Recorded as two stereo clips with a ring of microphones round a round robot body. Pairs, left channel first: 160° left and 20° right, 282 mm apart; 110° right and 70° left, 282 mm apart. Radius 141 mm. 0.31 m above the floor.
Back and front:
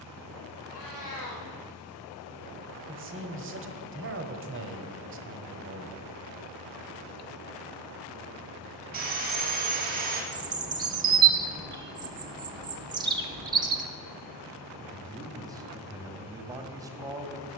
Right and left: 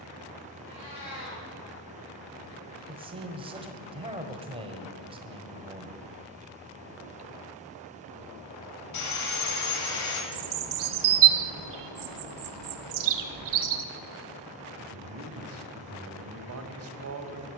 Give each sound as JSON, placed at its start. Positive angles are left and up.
{"t": 0.7, "sound": "a cat meowing", "azimuth_deg": -160, "distance_m": 5.0}
{"t": 2.9, "sound": "a man speaking", "azimuth_deg": 0, "distance_m": 1.3}
{"t": 8.9, "sound": "sawing", "azimuth_deg": -85, "distance_m": 2.0}
{"t": 10.3, "sound": "a bird", "azimuth_deg": 55, "distance_m": 1.0}
{"t": 14.8, "sound": "a man speaking", "azimuth_deg": 55, "distance_m": 1.6}